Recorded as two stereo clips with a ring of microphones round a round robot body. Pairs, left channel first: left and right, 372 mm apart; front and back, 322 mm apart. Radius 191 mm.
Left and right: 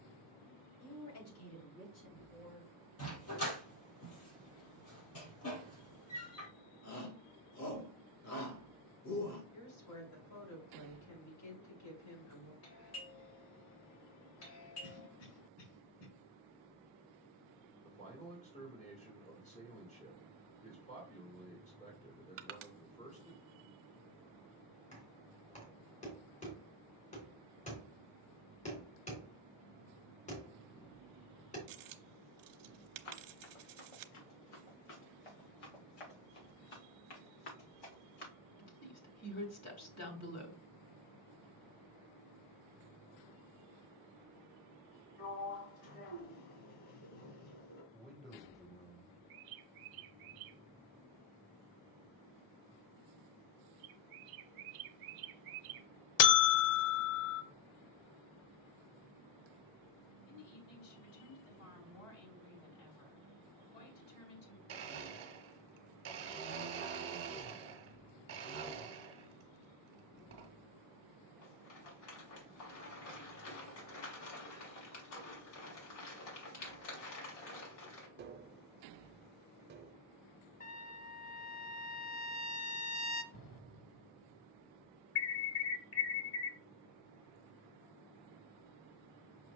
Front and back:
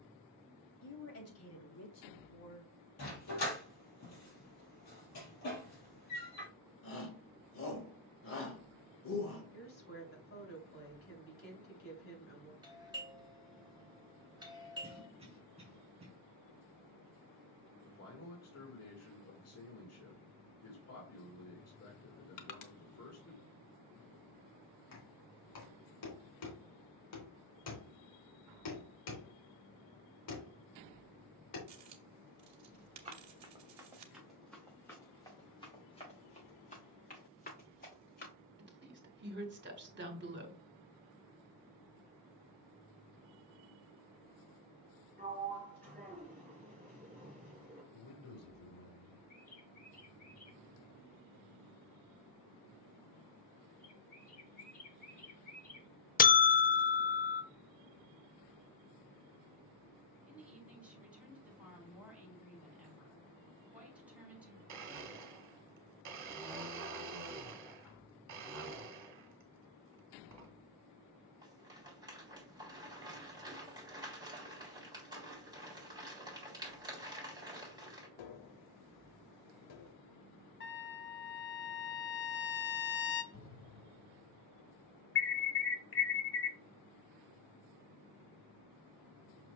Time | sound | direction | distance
0.8 | a woman speaking | 50° left | 3 m
3.0 | a dog barking | 35° left | 3.5 m
6.8 | a shout | 45° left | 2.5 m
9.5 | a woman speaking | 45° left | 4.5 m
12.6 | a doorbell | 105° left | 3.5 m
14.8 | a cough | 110° left | 3 m
17.8 | a man speaking | 25° left | 2 m
22.4 | crushing | 35° right | 0.7 m
24.9 | knocking | 20° left | 3.5 m
31.7 | a dropped coin | 130° right | 0.9 m
33.0 | running footsteps | 110° left | 3 m
38.6 | a woman speaking | 130° left | 2 m
45.2 | a sliding door | 115° left | 4 m
47.9 | a man speaking | straight ahead | 3.5 m
49.3 | a bird | 65° right | 0.7 m
56.2 | a buzzer | 70° left | 0.6 m
60.3 | a woman speaking | 95° left | 5 m
64.7 | a blender | 140° right | 1.3 m
71.4 | a rattle | 105° left | 4.5 m
78.2 | tapping | 25° right | 0.7 m
80.6 | a trumpet | 35° left | 0.7 m
83.3 | an explosion | 35° left | 5 m
85.2 | an alarm | 45° left | 1.2 m